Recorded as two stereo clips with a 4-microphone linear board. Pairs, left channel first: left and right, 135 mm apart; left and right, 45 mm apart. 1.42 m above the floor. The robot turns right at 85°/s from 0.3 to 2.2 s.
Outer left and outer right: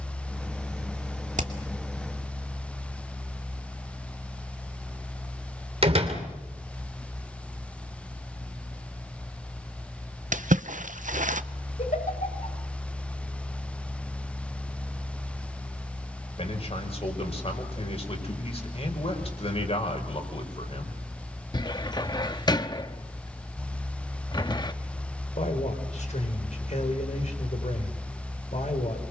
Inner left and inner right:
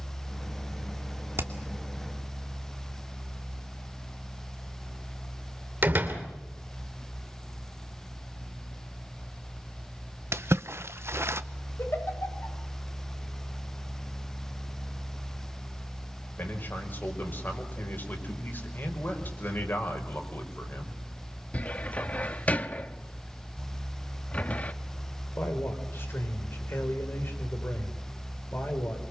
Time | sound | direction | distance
1.4 | hammering | 65° right (ahead or behind) | 2.5 m
5.8 | a door slam | 45° right (ahead or behind) | 3 m
10.3 | a splash | 70° right (ahead or behind) | 0.8 m
11.8 | a giggle | 65° left (ahead or behind) | 8 m
16.4 | a man speaking | 45° left (ahead or behind) | 5.5 m
21.5 | a cupboard door | 30° left (ahead or behind) | 1.2 m
25.4 | a man speaking | 55° left (ahead or behind) | 4.5 m